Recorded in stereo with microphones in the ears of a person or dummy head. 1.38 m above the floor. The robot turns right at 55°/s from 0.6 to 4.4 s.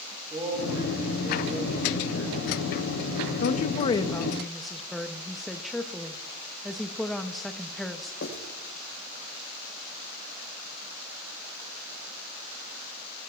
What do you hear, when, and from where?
0.3 s a man speaking: 35° right, 6.5 m; by 2.7 s 85° left, 6.5 m
3.4 s a woman speaking: 120° left, 0.6 m; by 8.1 s 175° left, 0.6 m
8.2 s writing: 70° left (ahead or behind), 4 m